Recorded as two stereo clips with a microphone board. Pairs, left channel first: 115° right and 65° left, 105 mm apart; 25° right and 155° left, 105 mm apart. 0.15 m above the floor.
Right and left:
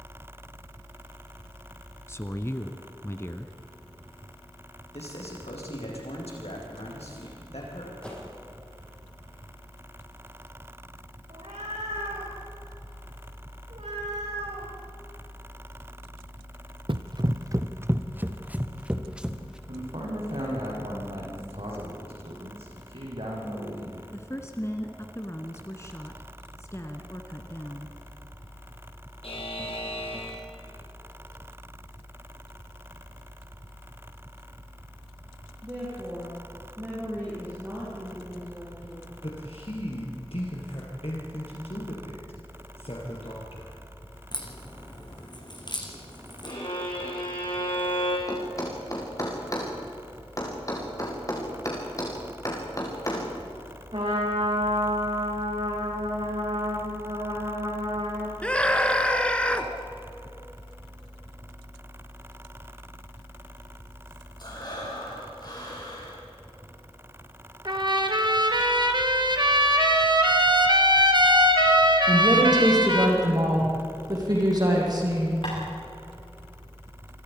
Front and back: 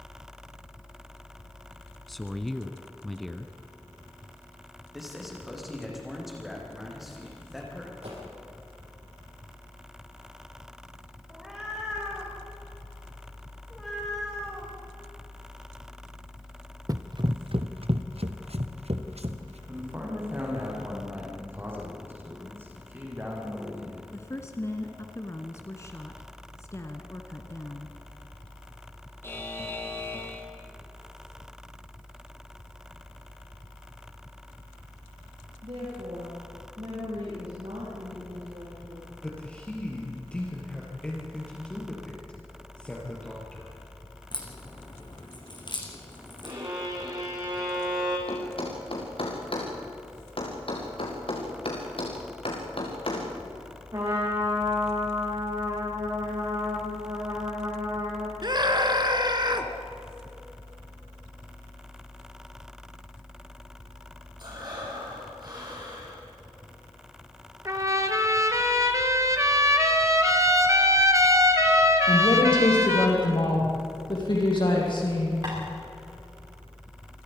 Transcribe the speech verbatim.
So are you, my dear. This is supposed to be a torrent wrapped around his feet. Is that correct? The first men up the runs were shot, stabbed, or cut down. Therefore, memory is not individual. But he didn't have anything to do with it, said the doctor. And never tasted like them all, the figures I have seen.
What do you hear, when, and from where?
2.1 s a man speaking: 110° right, 1.1 m
4.9 s a man speaking: 115° right, 6.5 m
8.0 s a whoosh: 170° left, 7 m
11.3 s a cat meowing: 65° left, 7.5 m
16.9 s running footsteps: 105° left, 0.7 m; by 19.6 s 150° left, 2.5 m
19.7 s a man speaking: 90° left, 6.5 m
24.1 s a woman speaking: 65° right, 1.5 m
29.2 s a buzzer: 90° right, 4.5 m
35.6 s a woman speaking: 140° left, 7 m
39.2 s a man speaking: 100° right, 4.5 m
44.3 s a crack: 65° right, 2.5 m
46.4 s a violin: 150° right, 4.5 m
48.3 s a thud: 55° right, 5 m
53.9 s a trumpet: 105° left, 6 m
58.4 s a scream: 175° left, 1.9 m
64.4 s breathing: 160° right, 8 m
67.7 s a trumpet: 105° left, 2 m
72.1 s a woman speaking: 20° left, 7 m
75.4 s tapping: 150° right, 7.5 m